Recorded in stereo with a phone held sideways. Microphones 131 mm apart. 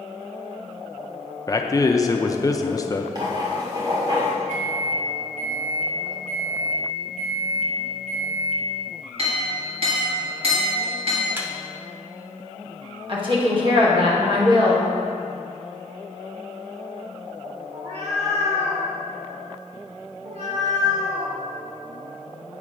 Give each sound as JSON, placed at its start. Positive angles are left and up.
{"t": 1.5, "sound": "a man speaking", "side_deg": 25, "distance_m": 0.6}
{"t": 3.1, "sound": "writing", "side_deg": -35, "distance_m": 1.8}
{"t": 4.5, "sound": "a microwave", "side_deg": -70, "distance_m": 1.7}
{"t": 9.2, "sound": "a clink", "side_deg": -50, "distance_m": 1.5}
{"t": 11.4, "sound": "a squeak", "side_deg": -15, "distance_m": 0.8}
{"t": 13.1, "sound": "a woman speaking", "side_deg": -40, "distance_m": 1.6}
{"t": 17.7, "sound": "a cat meowing", "side_deg": -60, "distance_m": 1.6}